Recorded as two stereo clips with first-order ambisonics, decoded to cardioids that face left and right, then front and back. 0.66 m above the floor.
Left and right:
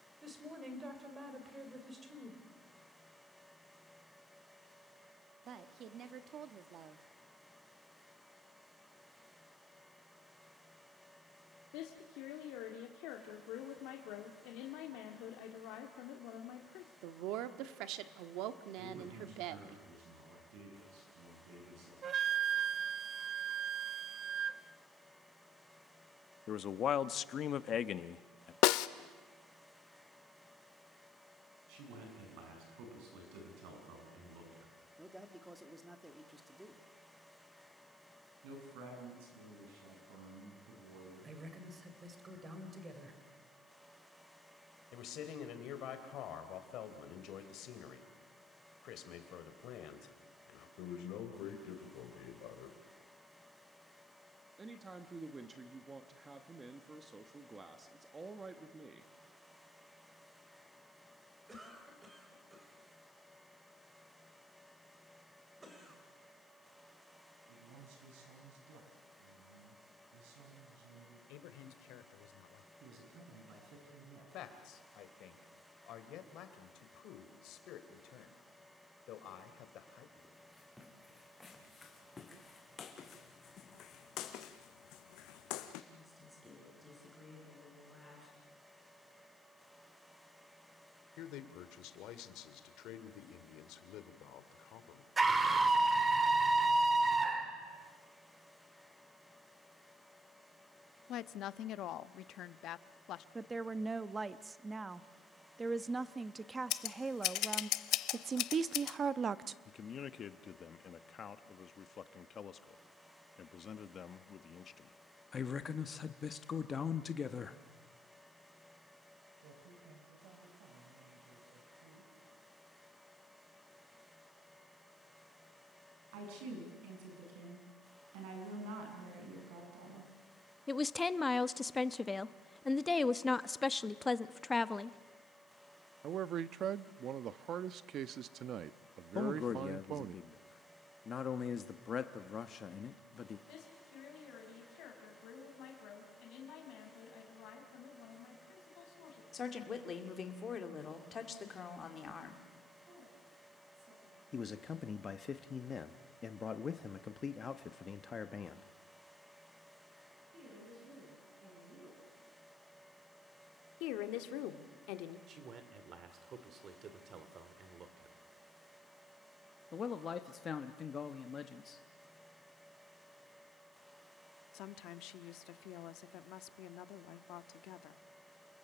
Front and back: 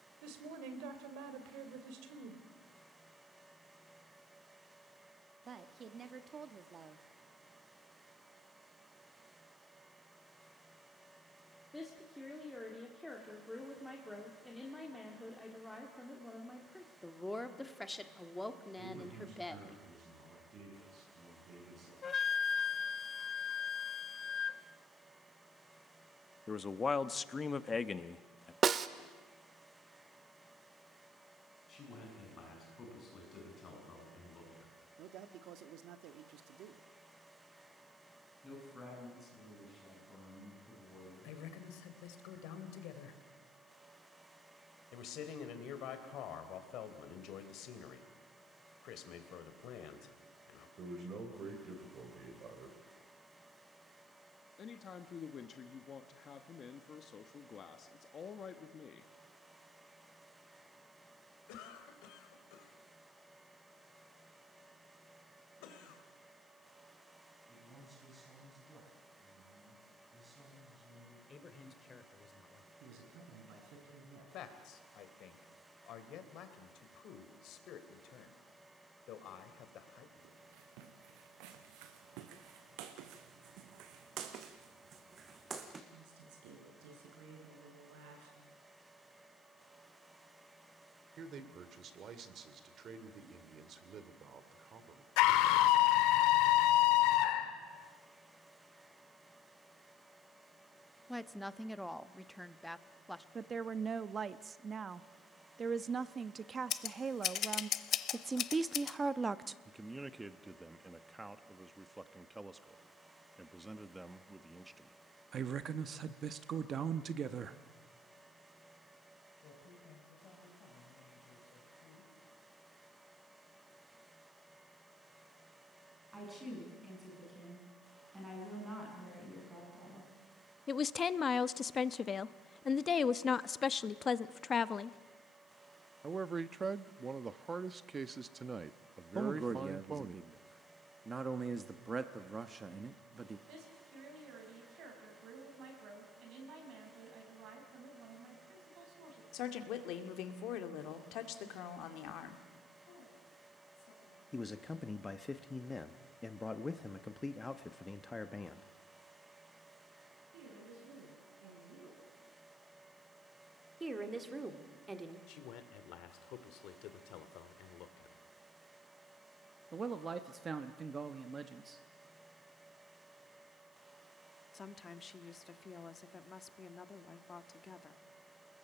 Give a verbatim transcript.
This morning, Doctor Matt appeared with his tube. But he had never told his love. This peculiarity of character grew with my growth, and in my manhood I derived from it one of my principles. The roar of the freshet awoke Nan in her bed. There was a wild scream of agony. She went at last hopelessly to the telephone and looked. No doubt because it was not their interest to do. No fragments of the shall burn the world. I reckon us had best go down together. They were sitting in a nearby car while Feldman enjoyed the scenery. Chris made further plans. There was no great difficulty about it. Anytime through the winter you want to have him in for a social glass, it's all right with me. Abraham's character was not like he was accompanied by fifteen men. Facts, I think, are yet lacking to prove his spirit return, though I have the height. Here they purchased licenses to trade with the Indians who live above the copper. Why, it's nothing at all, returned Beth, flushed. But there were no lights now. There was nothing to cast a halo round. It seemed beastly hard luck. He communicated to them an account of his reflecting telescope and presented them with the instrument. I reckon us had best go down together. I choose, answered the king, and I will not marry your godfather. It was ten miles to Spencervale, and the day was not especially pleasant for traveling. However, he tried one of the hardest cases tonight, a very fine pony. Not only is the breadth of Russia in it, but the... This peculiarity of character grew with my growth, and in my manhood I derived from it one of my principal sources. Sergeant Whitley, moving forward a little, touched the colonel on the arm. He was accompanied by fifteen men, and brought with him a complete outfit for the entire band. Here in this room, and in... She went at last hopelessly to the telephone and looked. The well of life is found in Fingalian legends. Sometimes she used to feel as if it must be another life altogether.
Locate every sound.
0.2 s a woman speaking: 165° right, 3 m
5.5 s a woman speaking: 125° right, 1.1 m
11.7 s a woman speaking: 85° left, 1.8 m
17.0 s a woman speaking: 85° right, 1.2 m
18.8 s a man speaking: 120° right, 9 m
22.0 s a flute: 55° right, 0.5 m
26.5 s a man speaking: 65° left, 0.7 m
28.6 s a snare drum: 115° left, 0.6 m
31.7 s a man speaking: 65° right, 7.5 m
35.0 s a man speaking: 175° right, 1.5 m
38.4 s a man speaking: 85° right, 8 m
41.2 s a woman speaking: 20° right, 3 m
44.9 s a man speaking: 45° left, 2.5 m
50.8 s a man speaking: 125° left, 3 m
54.6 s a man speaking: 30° right, 0.9 m
61.5 s a cough: 10° right, 3.5 m
67.5 s a man speaking: 105° right, 4.5 m
71.3 s a man speaking: 70° left, 2.5 m
72.8 s a man speaking: 140° right, 6.5 m
74.3 s a man speaking: 45° left, 2.5 m
80.2 s footsteps: straight behind, 3.5 m; by 85.8 s 105° left, 2 m
85.9 s a woman speaking: 175° left, 8 m
91.2 s a man speaking: 125° left, 2.5 m
95.2 s a scream: 15° right, 2 m
101.1 s a woman speaking: 90° left, 0.6 m
103.3 s a woman speaking: 145° right, 0.6 m
106.7 s scissors: 55° left, 0.7 m
108.1 s a woman speaking: 120° right, 0.6 m
109.7 s a man speaking: 105° left, 0.7 m
115.3 s a woman speaking: 145° left, 0.8 m
119.4 s a man speaking: 60° right, 4.5 m
126.1 s a woman speaking: 100° right, 6.5 m
130.7 s a woman speaking: 25° left, 0.5 m
136.0 s a man speaking: 115° right, 0.6 m
139.2 s a man speaking: 125° left, 0.8 m
143.5 s a woman speaking: 135° left, 5 m
149.3 s a woman speaking: 25° left, 2 m
152.9 s a woman speaking: 30° right, 7.5 m
154.3 s a man speaking: 65° left, 0.7 m
160.3 s a woman speaking: 155° right, 8 m
163.8 s a woman speaking: 105° left, 1.5 m
165.3 s a man speaking: 35° right, 1.9 m
169.7 s a man speaking: 130° left, 0.8 m
174.5 s a woman speaking: 70° left, 1.0 m